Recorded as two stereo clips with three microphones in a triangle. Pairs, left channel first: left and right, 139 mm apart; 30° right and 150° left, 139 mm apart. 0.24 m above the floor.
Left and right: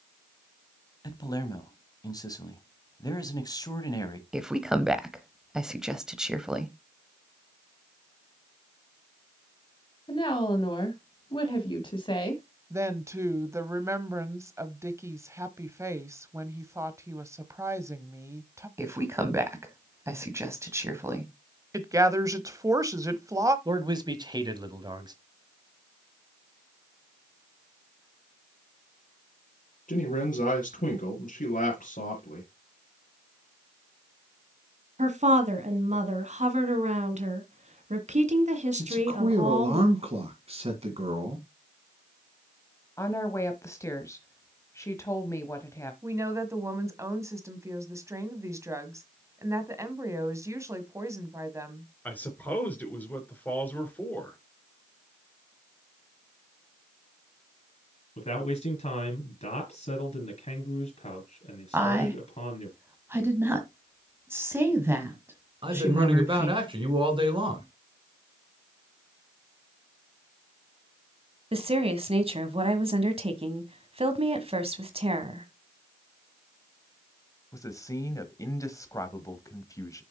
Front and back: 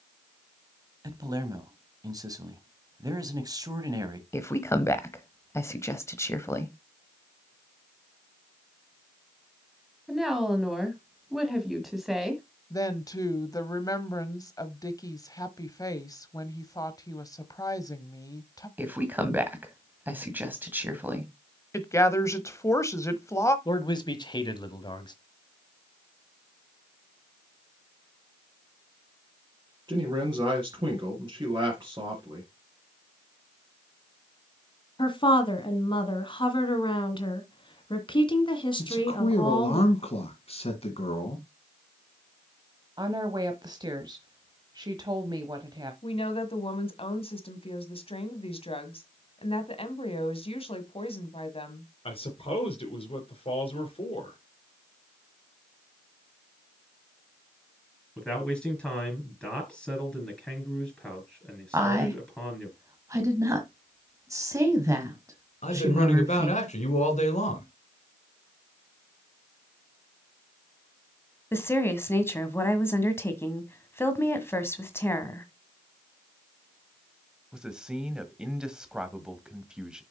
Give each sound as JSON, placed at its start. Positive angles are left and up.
{"t": 1.0, "sound": "a man speaking", "azimuth_deg": 120, "distance_m": 1.5}
{"t": 4.3, "sound": "a woman speaking", "azimuth_deg": -15, "distance_m": 1.0}
{"t": 10.1, "sound": "a woman speaking", "azimuth_deg": 60, "distance_m": 1.4}
{"t": 12.7, "sound": "a woman speaking", "azimuth_deg": -50, "distance_m": 1.0}
{"t": 18.8, "sound": "a woman speaking", "azimuth_deg": -145, "distance_m": 1.8}
{"t": 21.7, "sound": "a woman speaking", "azimuth_deg": -65, "distance_m": 1.0}
{"t": 23.6, "sound": "a man speaking", "azimuth_deg": -55, "distance_m": 1.3}
{"t": 29.9, "sound": "a man speaking", "azimuth_deg": 90, "distance_m": 3.0}
{"t": 35.0, "sound": "a woman speaking", "azimuth_deg": -75, "distance_m": 2.0}
{"t": 38.8, "sound": "a man speaking", "azimuth_deg": -60, "distance_m": 2.5}
{"t": 43.0, "sound": "a woman speaking", "azimuth_deg": 135, "distance_m": 1.1}
{"t": 46.0, "sound": "a woman speaking", "azimuth_deg": -30, "distance_m": 1.6}
{"t": 52.0, "sound": "a man speaking", "azimuth_deg": 10, "distance_m": 3.5}
{"t": 58.2, "sound": "a man speaking", "azimuth_deg": 55, "distance_m": 4.0}
{"t": 61.7, "sound": "a woman speaking", "azimuth_deg": -155, "distance_m": 1.6}
{"t": 65.6, "sound": "a man speaking", "azimuth_deg": -45, "distance_m": 3.0}
{"t": 71.5, "sound": "a woman speaking", "azimuth_deg": -95, "distance_m": 1.8}
{"t": 77.5, "sound": "a man speaking", "azimuth_deg": 75, "distance_m": 1.5}